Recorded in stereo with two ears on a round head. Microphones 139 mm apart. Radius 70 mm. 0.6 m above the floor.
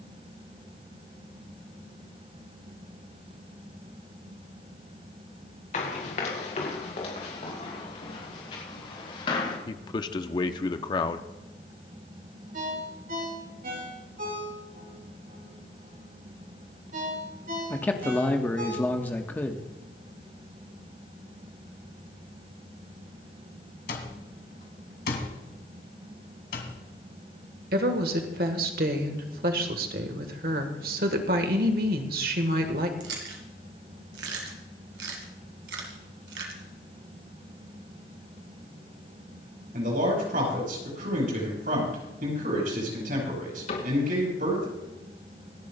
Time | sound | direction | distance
5.7 | running footsteps | 50° left (ahead or behind) | 3.5 m
9.7 | a man speaking | 30° left (ahead or behind) | 0.8 m
12.5 | a ringtone | 60° right (ahead or behind) | 4 m
17.7 | a man speaking | 10° left (ahead or behind) | 1.2 m
23.9 | an alarm clock | 70° left (ahead or behind) | 3 m
27.7 | a woman speaking | 65° right (ahead or behind) | 1.7 m
33.0 | chewing | 85° right | 2 m
39.7 | a man speaking | 60° right (ahead or behind) | 6.5 m
43.7 | a cupboard door | 55° left (ahead or behind) | 6 m